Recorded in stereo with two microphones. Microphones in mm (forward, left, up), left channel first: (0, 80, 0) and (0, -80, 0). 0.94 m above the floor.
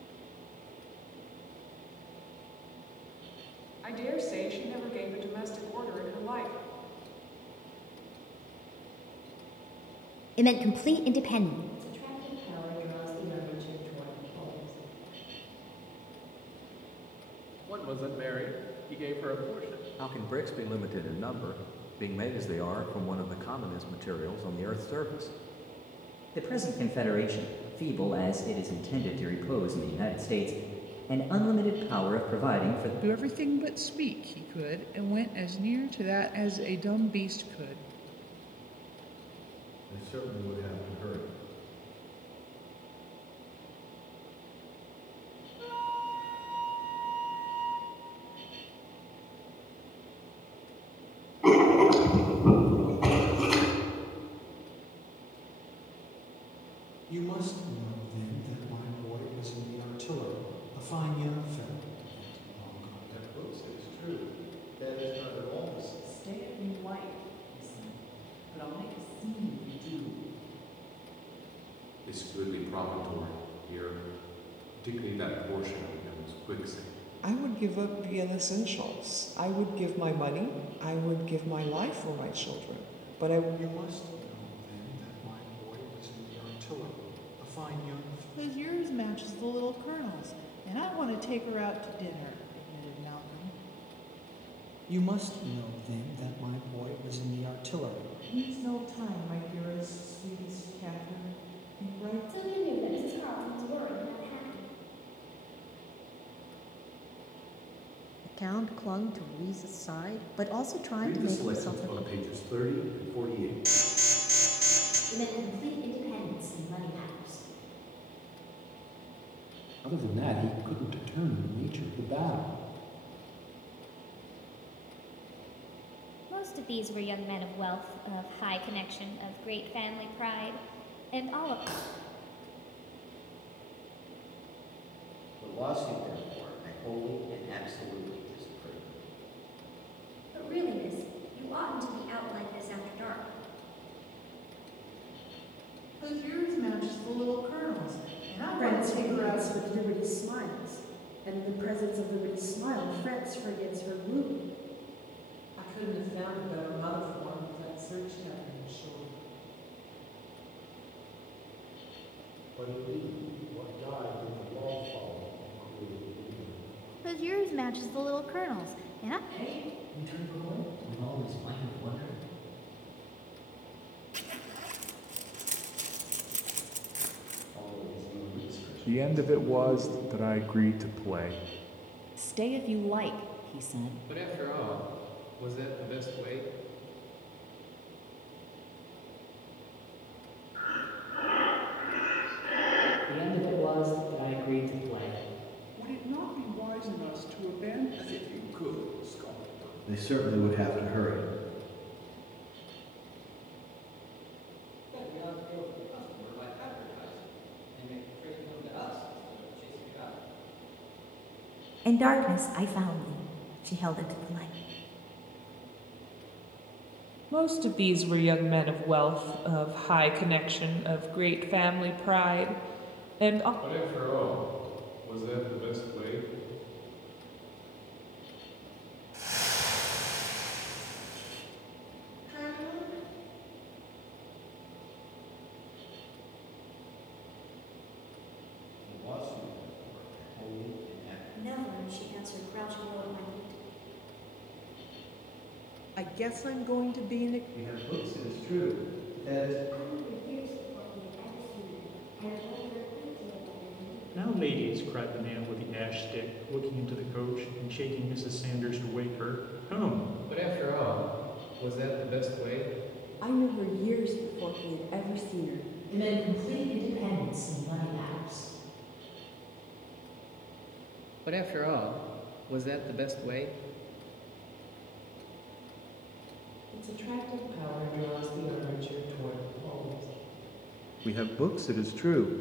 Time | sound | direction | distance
3.8 | a woman speaking | 5° right (ahead or behind) | 3 m
10.4 | a woman speaking | 55° left (ahead or behind) | 0.6 m
11.7 | a woman speaking | 40° right (ahead or behind) | 3.5 m
17.7 | a woman speaking | 10° right (ahead or behind) | 1.7 m
20.0 | a man speaking | 20° left (ahead or behind) | 1.0 m
26.4 | a man speaking | 15° left (ahead or behind) | 1.1 m
33.0 | a woman speaking | 65° right (ahead or behind) | 0.5 m
39.9 | a man speaking | 15° left (ahead or behind) | 2.5 m
45.6 | a flute | 10° right (ahead or behind) | 1.1 m
51.4 | writing | centre (ahead or behind) | 2.5 m
57.1 | a man speaking | 45° left (ahead or behind) | 2 m
63.0 | a man speaking | 30° left (ahead or behind) | 3.5 m
66.0 | a woman speaking | 5° left (ahead or behind) | 4.5 m
72.1 | a man speaking | 30° right (ahead or behind) | 3 m
77.2 | a woman speaking | 50° right (ahead or behind) | 1.0 m
83.6 | a man speaking | 5° right (ahead or behind) | 2 m
88.4 | a woman speaking | 50° left (ahead or behind) | 0.9 m
94.9 | a man speaking | 40° right (ahead or behind) | 1.0 m
98.3 | a woman speaking | 20° right (ahead or behind) | 1.3 m
102.3 | a woman speaking | 45° left (ahead or behind) | 3.5 m
108.2 | a woman speaking | 20° left (ahead or behind) | 0.6 m
111.0 | a man speaking | 15° right (ahead or behind) | 2.5 m
113.7 | an alarm | 70° right (ahead or behind) | 3 m
115.1 | a woman speaking | 10° left (ahead or behind) | 3 m
119.8 | a man speaking | 50° right (ahead or behind) | 1.5 m
126.3 | a woman speaking | 45° left (ahead or behind) | 0.8 m
131.7 | writing | 15° right (ahead or behind) | 4.5 m
135.4 | a man speaking | 5° right (ahead or behind) | 4.5 m
140.3 | a woman speaking | 85° right | 3 m
146.0 | a woman speaking | 15° left (ahead or behind) | 4.5 m
148.6 | a woman speaking | 75° right (ahead or behind) | 1.8 m
155.6 | a woman speaking | 35° right (ahead or behind) | 5 m
162.6 | a man speaking | 30° right (ahead or behind) | 3 m
167.0 | a woman speaking | 10° left (ahead or behind) | 0.7 m
169.3 | a man speaking | 20° right (ahead or behind) | 6.5 m
174.1 | a zipper | 50° right (ahead or behind) | 0.6 m
177.5 | a man speaking | 5° right (ahead or behind) | 4.5 m
178.9 | a man speaking | 20° right (ahead or behind) | 0.7 m
182.2 | a woman speaking | 50° right (ahead or behind) | 0.8 m
184.1 | a man speaking | 75° right (ahead or behind) | 2 m
190.6 | breathing | 50° left (ahead or behind) | 1.1 m
193.1 | a man speaking | 40° left (ahead or behind) | 3 m
195.8 | a woman speaking | 80° right | 1.8 m
198.0 | a man speaking | 20° right (ahead or behind) | 2 m
199.9 | a man speaking | 80° right | 1.8 m
204.9 | a man speaking | 50° right (ahead or behind) | 4 m
211.8 | a woman speaking | 15° right (ahead or behind) | 1.2 m
217.3 | a woman speaking | 35° right (ahead or behind) | 0.7 m
223.6 | a man speaking | 35° right (ahead or behind) | 5 m
229.1 | a splash | 20° right (ahead or behind) | 2.0 m
232.2 | a child speaking | 15° right (ahead or behind) | 6 m
238.8 | a man speaking | 50° right (ahead or behind) | 6 m
241.3 | a woman speaking | 55° right (ahead or behind) | 3 m
246.0 | a woman speaking | 75° left (ahead or behind) | 0.9 m
247.5 | a man speaking | 20° right (ahead or behind) | 4.5 m
249.7 | a woman speaking | 15° left (ahead or behind) | 5.5 m
254.1 | a man speaking | 5° right (ahead or behind) | 2 m
260.3 | a man speaking | 75° right (ahead or behind) | 3 m
263.2 | a woman speaking | 35° left (ahead or behind) | 1.0 m
265.9 | a woman speaking | 45° right (ahead or behind) | 6 m
271.3 | a man speaking | 70° right (ahead or behind) | 0.8 m
276.7 | a woman speaking | 35° right (ahead or behind) | 4 m
281.1 | a man speaking | 15° left (ahead or behind) | 0.6 m